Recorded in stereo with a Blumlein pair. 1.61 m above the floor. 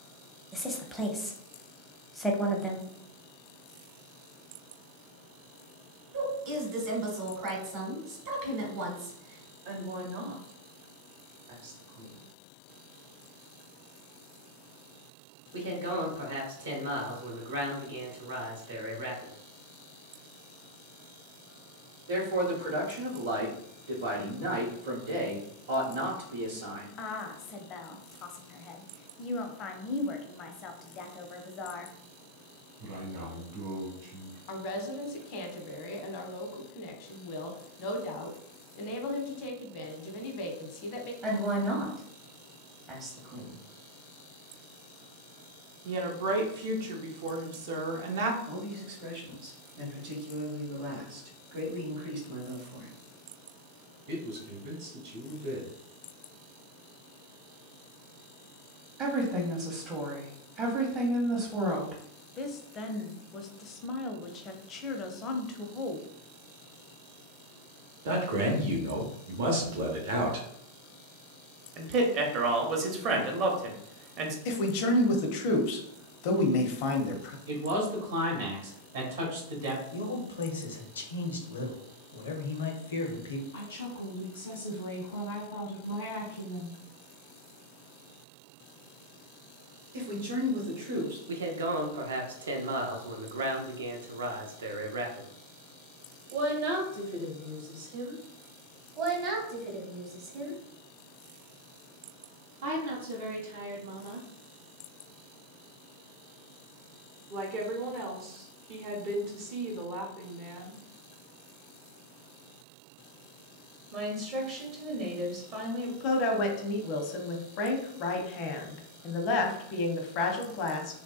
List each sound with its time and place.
0.5 s a woman speaking: 5° left, 0.5 m
6.1 s a woman speaking: 45° right, 1.0 m
9.7 s a woman speaking: 55° right, 0.9 m
15.5 s a man speaking: 65° right, 0.9 m
22.1 s a man speaking: 60° right, 0.8 m
27.0 s a woman speaking: 35° left, 0.5 m
32.8 s a man speaking: 45° right, 1.1 m
34.5 s a woman speaking: 45° left, 0.6 m
41.2 s a woman speaking: 30° right, 0.7 m
45.9 s a woman speaking: 55° right, 0.5 m
48.5 s a man speaking: 45° right, 0.9 m
54.1 s a man speaking: 60° right, 1.0 m
59.0 s a woman speaking: 30° right, 0.7 m
62.4 s a woman speaking: 25° left, 0.5 m
68.0 s a man speaking: 55° right, 0.7 m
71.8 s a man speaking: 40° right, 0.7 m
74.5 s a man speaking: 45° left, 0.6 m
77.5 s a man speaking: 60° right, 1.0 m
79.9 s a man speaking: 65° left, 0.6 m
83.5 s a woman speaking: 65° left, 0.9 m
89.9 s a man speaking: 70° right, 0.9 m
91.3 s a man speaking: 65° right, 0.5 m
96.3 s a woman speaking: 55° right, 0.9 m
99.0 s a woman speaking: 40° right, 0.8 m
102.6 s a woman speaking: 60° right, 0.5 m
107.3 s a woman speaking: 45° right, 0.6 m
113.9 s a woman speaking: 40° right, 0.7 m
116.0 s a woman speaking: 40° left, 0.6 m